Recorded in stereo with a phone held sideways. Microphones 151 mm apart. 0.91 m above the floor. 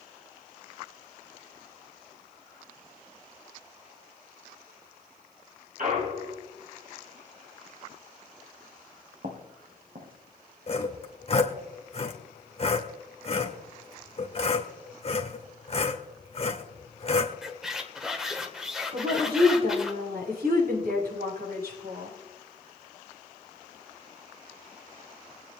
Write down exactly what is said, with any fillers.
But what would you have done in Millette if you had been dared to walk a ridgepole?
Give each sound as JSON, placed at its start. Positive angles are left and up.
{"t": 5.8, "sound": "a clunk", "side_deg": -65, "distance_m": 6.0}
{"t": 9.2, "sound": "footsteps", "side_deg": -70, "distance_m": 3.0}
{"t": 10.7, "sound": "sawing", "side_deg": 45, "distance_m": 1.7}
{"t": 17.4, "sound": "a squeak", "side_deg": -5, "distance_m": 1.4}
{"t": 18.9, "sound": "a woman speaking", "side_deg": -85, "distance_m": 7.5}